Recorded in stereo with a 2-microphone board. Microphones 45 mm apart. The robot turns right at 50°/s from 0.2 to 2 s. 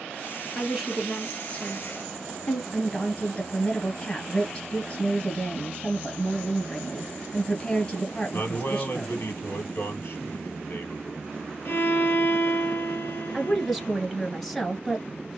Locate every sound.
0.6 s a woman speaking: 5° right (ahead or behind), 1.6 m; by 2.6 s 40° left (ahead or behind), 1.6 m
2.7 s a woman speaking: 20° left (ahead or behind), 2 m
8.3 s a man speaking: 55° left (ahead or behind), 3 m
11.7 s a violin: 50° left (ahead or behind), 1.2 m
13.3 s a woman speaking: 5° left (ahead or behind), 1.3 m